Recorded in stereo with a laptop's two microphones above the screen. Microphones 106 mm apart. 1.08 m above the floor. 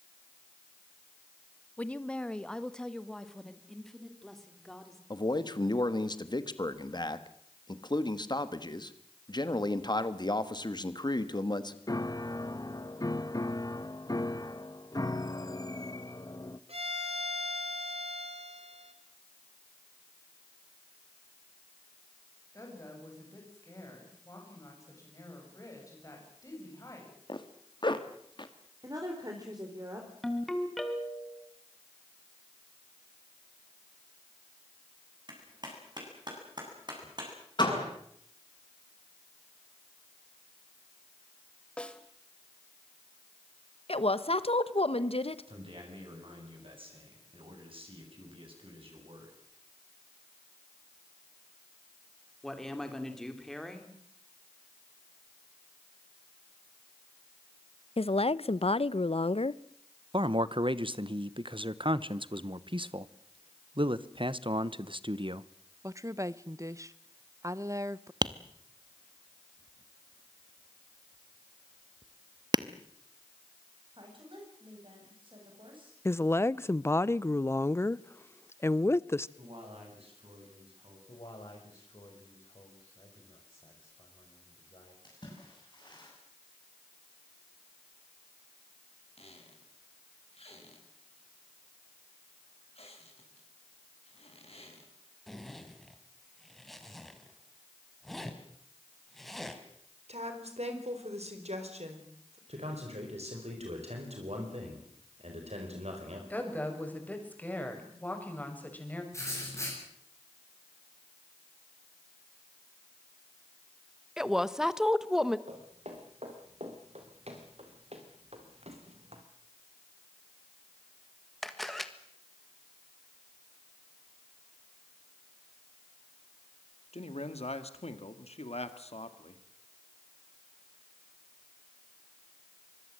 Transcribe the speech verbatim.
When you marry, I will tell your wife what an infinite blessing God is. A voyage from New Orleans to Vicksburg and back, including stoppages, generally entitled the officers and crew to a month's... Gunda was a bit scared, walking on such a narrow bridge at that dizzy height. In other countries of Europe, it was that old woman did it. Someday I may remind you of that saying, in order to see if you'll be as good as your word. What am I going to do, Perry? His legs and body grew longer. Far more courageous than he, because her conscience was more peaceful. Lilith passed on to the studio. Butter a baking dish, add a layer of... His legs and body grew longer, and with the... While I destroy these hopes, while I destroy these hopes, I do not satisfy my own desires. Tad was thankful for the suggestion. To concentrate is simply to attend to one thing. And attend to nothing else. Gub-Gub was a bit scared, walking on such an air... It was that old woman. Jenny Wren's eyes twinkled, and she laughed softly.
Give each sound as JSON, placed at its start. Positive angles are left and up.
{"t": 1.8, "sound": "a woman speaking", "side_deg": 15, "distance_m": 0.8}
{"t": 5.1, "sound": "a man speaking", "side_deg": 40, "distance_m": 1.3}
{"t": 11.9, "sound": "a piano", "side_deg": 35, "distance_m": 0.7}
{"t": 16.7, "sound": "a violin", "side_deg": -70, "distance_m": 2.5}
{"t": 22.5, "sound": "a woman speaking", "side_deg": 30, "distance_m": 7.5}
{"t": 27.3, "sound": "a zipper", "side_deg": 45, "distance_m": 2.0}
{"t": 28.8, "sound": "a woman speaking", "side_deg": -35, "distance_m": 4.5}
{"t": 30.2, "sound": "a ringtone", "side_deg": 0, "distance_m": 4.0}
{"t": 35.3, "sound": "a clap", "side_deg": -45, "distance_m": 8.5}
{"t": 37.6, "sound": "a door slam", "side_deg": 45, "distance_m": 9.0}
{"t": 41.8, "sound": "a snare drum", "side_deg": 10, "distance_m": 2.5}
{"t": 43.9, "sound": "a woman speaking", "side_deg": 65, "distance_m": 1.2}
{"t": 45.5, "sound": "a man speaking", "side_deg": -55, "distance_m": 9.0}
{"t": 52.4, "sound": "a woman speaking", "side_deg": 5, "distance_m": 2.5}
{"t": 58.0, "sound": "a woman speaking", "side_deg": 65, "distance_m": 0.6}
{"t": 60.1, "sound": "a man speaking", "side_deg": -50, "distance_m": 0.9}
{"t": 65.8, "sound": "a woman speaking", "side_deg": -30, "distance_m": 1.0}
{"t": 68.2, "sound": "tapping", "side_deg": -40, "distance_m": 0.8}
{"t": 73.9, "sound": "a woman speaking", "side_deg": -55, "distance_m": 8.5}
{"t": 76.0, "sound": "a woman speaking", "side_deg": 25, "distance_m": 0.6}
{"t": 79.4, "sound": "a man speaking", "side_deg": -65, "distance_m": 10.0}
{"t": 81.1, "sound": "a man speaking", "side_deg": 50, "distance_m": 6.0}
{"t": 85.0, "sound": "a splash", "side_deg": 45, "distance_m": 9.0}
{"t": 89.2, "sound": "a squeak", "side_deg": 70, "distance_m": 6.0}
{"t": 95.3, "sound": "a zipper", "side_deg": 0, "distance_m": 4.0}
{"t": 100.1, "sound": "a woman speaking", "side_deg": -85, "distance_m": 4.5}
{"t": 102.5, "sound": "a man speaking", "side_deg": -80, "distance_m": 4.5}
{"t": 106.3, "sound": "a woman speaking", "side_deg": 15, "distance_m": 7.0}
{"t": 109.1, "sound": "writing", "side_deg": 25, "distance_m": 9.0}
{"t": 114.2, "sound": "a woman speaking", "side_deg": -5, "distance_m": 1.5}
{"t": 115.5, "sound": "footsteps", "side_deg": -80, "distance_m": 6.5}
{"t": 121.4, "sound": "a camera shutter", "side_deg": 0, "distance_m": 1.5}
{"t": 126.9, "sound": "a man speaking", "side_deg": 75, "distance_m": 1.8}